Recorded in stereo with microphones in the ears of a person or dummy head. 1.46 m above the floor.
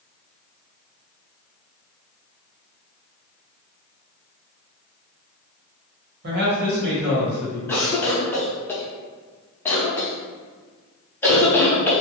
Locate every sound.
6.2 s a man speaking: 55° right (ahead or behind), 1.0 m
7.7 s a cough: 10° left (ahead or behind), 0.6 m